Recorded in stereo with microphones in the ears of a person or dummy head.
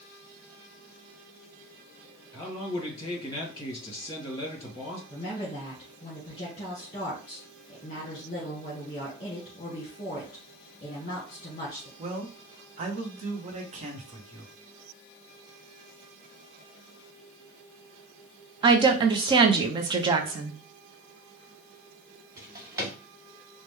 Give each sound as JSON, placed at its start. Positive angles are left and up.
{"t": 2.3, "sound": "a man speaking", "side_deg": 25, "distance_m": 2.5}
{"t": 5.1, "sound": "a woman speaking", "side_deg": 30, "distance_m": 1.6}
{"t": 12.0, "sound": "a man speaking", "side_deg": -45, "distance_m": 1.1}
{"t": 18.6, "sound": "a woman speaking", "side_deg": -30, "distance_m": 0.7}
{"t": 22.4, "sound": "a drawer", "side_deg": -20, "distance_m": 1.4}